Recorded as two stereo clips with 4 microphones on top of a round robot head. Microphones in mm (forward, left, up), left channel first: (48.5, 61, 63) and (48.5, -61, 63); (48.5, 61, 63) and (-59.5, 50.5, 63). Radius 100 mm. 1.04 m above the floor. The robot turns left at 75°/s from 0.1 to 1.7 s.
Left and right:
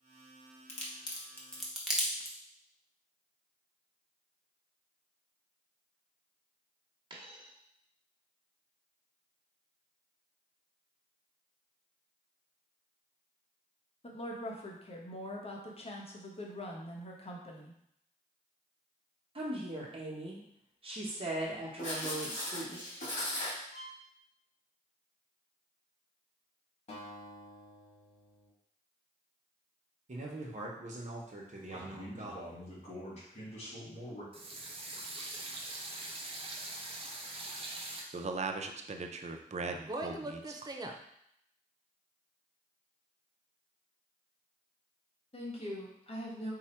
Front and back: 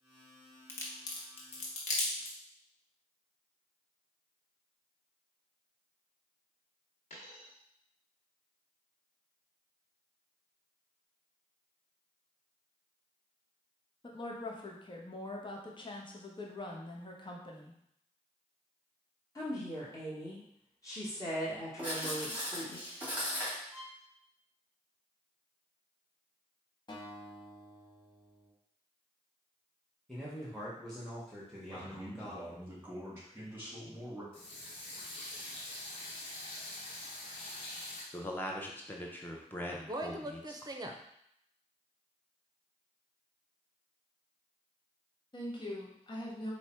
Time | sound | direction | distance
0.7 | a crack | 70° left | 0.8 m
7.1 | a dropped coin | 40° right | 1.3 m
14.0 | a woman speaking | 50° left | 1.0 m
19.4 | a woman speaking | 55° right | 1.1 m
21.8 | writing | 110° left | 2 m
23.7 | a violin | 105° left | 1.8 m
26.9 | a guitar | 55° left | 1.4 m
30.1 | a man speaking | 85° right | 0.9 m
31.7 | a man speaking | 110° left | 2.5 m
34.3 | a running tap | 45° right | 0.7 m
38.1 | a man speaking | 70° right | 0.5 m
39.7 | a woman speaking | 135° right | 0.5 m
45.3 | a woman speaking | 50° left | 1.3 m